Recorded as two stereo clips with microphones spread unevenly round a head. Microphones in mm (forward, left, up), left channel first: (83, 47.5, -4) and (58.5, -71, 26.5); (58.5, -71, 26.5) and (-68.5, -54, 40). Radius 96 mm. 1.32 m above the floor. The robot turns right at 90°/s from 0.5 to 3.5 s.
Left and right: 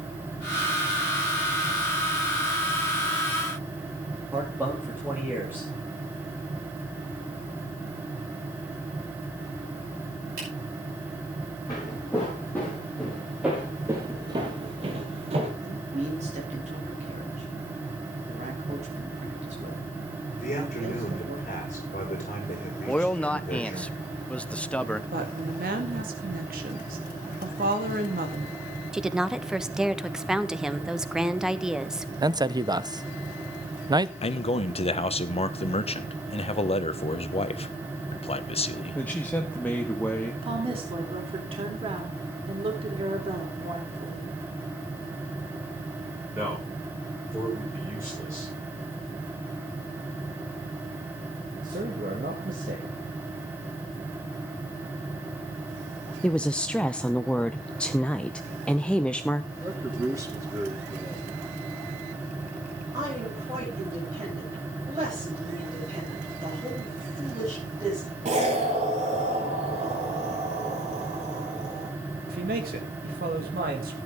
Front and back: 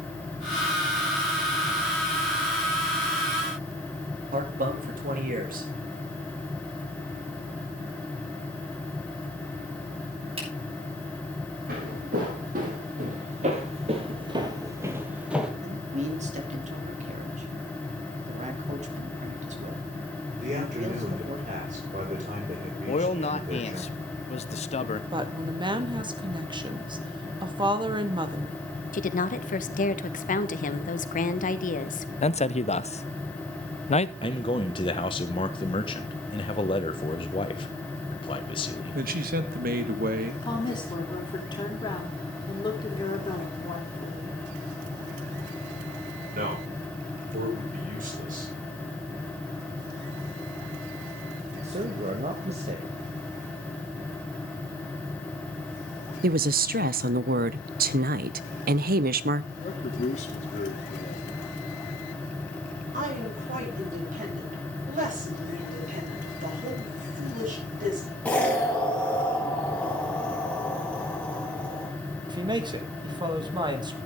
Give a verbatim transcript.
Park bump for twenty years. Mean stepped into her carriage. The rack coachman cracked his whip. The afternoon had passed by the time they had reached Oil not ants was the stubborn. But when a man has connections, a father and mother. She did not at first dare to expound to him those grand ideas. Then said he thus, Night. I am going to the house of Mark the merchant, and have a letter for his wife, replied Vasily. Then she sent the maid away. Upon this, Lord Rufford turned round and looked at Arabella quietly. No, for it would be useless. Sir, you are not mistaken. There was a stress on the word tonight, and Hamish marked. Doctor Bruce was very pleased. I am quite independent, less than independent of the whole foolish business. If he makes it, he follows my instructions.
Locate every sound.
4.3 s a man speaking: 175° left, 3 m
10.4 s a finger snap: 145° right, 7 m
11.7 s footsteps: 155° left, 4 m; by 15.5 s 105° right, 2.5 m
15.6 s a man speaking: 160° right, 3 m
20.4 s a man speaking: 125° left, 5.5 m
22.9 s a man speaking: 10° left, 0.8 m
25.1 s a woman speaking: 135° right, 1.9 m
28.9 s a woman speaking: 15° right, 1.3 m
32.2 s a man speaking: 40° right, 0.8 m
34.2 s a man speaking: 50° left, 1.2 m
38.9 s a man speaking: 160° left, 1.4 m
40.4 s a woman speaking: 65° right, 3.5 m
46.3 s a man speaking: straight behind, 6.5 m
51.6 s a man speaking: 155° right, 1.7 m
56.2 s a woman speaking: 160° left, 0.5 m
59.6 s a man speaking: 35° right, 3 m
62.9 s a woman speaking: 175° right, 8.5 m
68.2 s an explosion: 90° right, 3.5 m
72.3 s a man speaking: 130° right, 2.0 m